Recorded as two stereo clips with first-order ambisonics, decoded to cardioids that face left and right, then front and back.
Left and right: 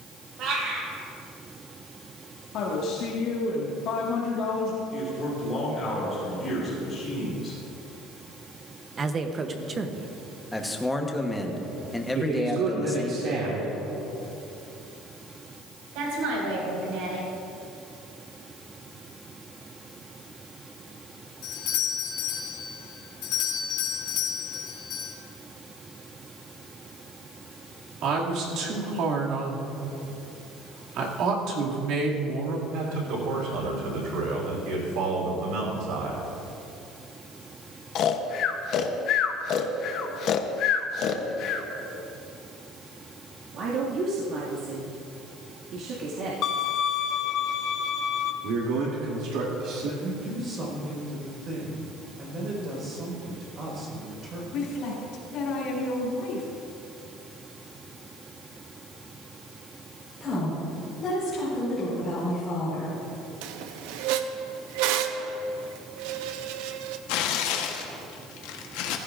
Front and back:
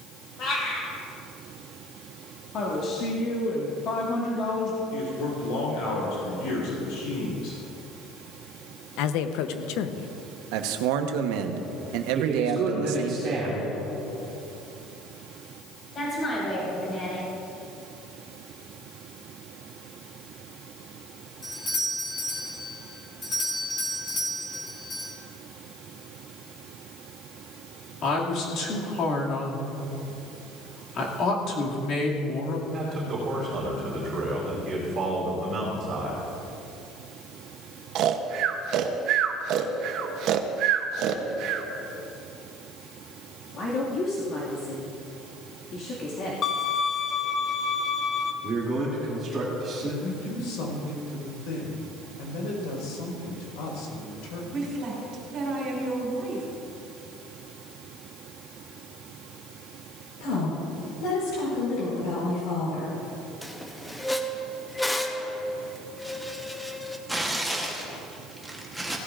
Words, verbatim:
I will see you at five hundred dollars. He has worked long hours for years at machines. As they approach maturity, I've sworn to amend, and every day I've done the same thing. That's my way of looking at it. I was too hard on him. I ought to have made more of that. Took the horse hunter to the trail that he had followed up the mountainside. Why don't you supply the city? He shook his head. We are going to construct the city. Do something to the thing, and then it does something to us in return. Reflect that I am your wife. Come, let us talk a little about my father.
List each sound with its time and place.
0.4 s a cat meowing: 50° right, 2.5 m
2.5 s a woman speaking: 50° left, 1.7 m
4.9 s a man speaking: 5° left, 4.5 m
9.0 s a man speaking: 20° right, 0.8 m
10.5 s a man speaking: 175° left, 1.0 m
12.2 s a man speaking: 125° right, 2 m
15.9 s a woman speaking: 70° right, 5 m
21.4 s a doorbell: 70° left, 2.5 m
28.0 s a woman speaking: 50° right, 2.5 m
32.7 s a man speaking: 120° right, 5 m
38.0 s snoring: 140° left, 0.8 m
43.5 s a woman speaking: 50° right, 2.0 m
46.4 s a violin: 55° left, 0.7 m
48.4 s a man speaking: 105° right, 2.5 m
50.0 s a man speaking: 25° right, 4.5 m
54.5 s a woman speaking: 130° left, 3.5 m
60.2 s a woman speaking: 10° left, 4.5 m
63.4 s a squeak: 85° right, 0.7 m
67.1 s tearing paper: 95° left, 1.1 m